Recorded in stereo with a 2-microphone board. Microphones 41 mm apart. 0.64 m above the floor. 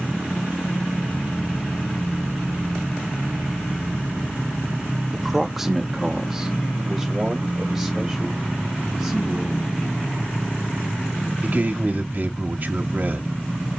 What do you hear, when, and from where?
5.1 s a man speaking: 5° right (ahead or behind), 0.8 m; by 9.9 s 10° right (ahead or behind), 4 m
11.4 s a man speaking: 45° right (ahead or behind), 1.0 m